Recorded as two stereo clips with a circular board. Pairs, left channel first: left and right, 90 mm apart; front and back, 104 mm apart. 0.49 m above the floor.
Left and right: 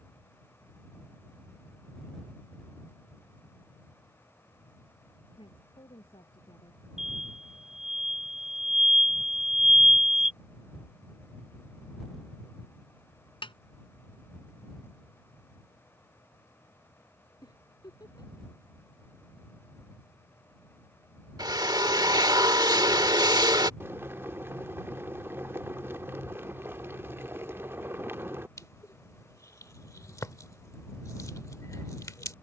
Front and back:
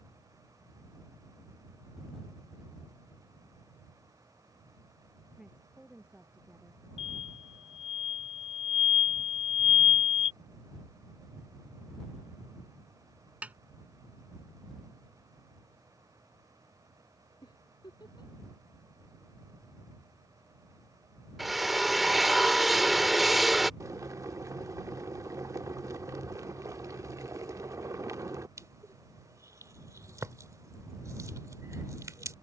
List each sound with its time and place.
5.4 s a woman speaking: 95° left; by 6.8 s 105° left
7.0 s an explosion: 5° right
13.4 s a snare drum: 105° left
17.4 s a giggle: 50° left
21.4 s a drill: 90° right
23.8 s boiling: 135° right
28.6 s crushing: 130° left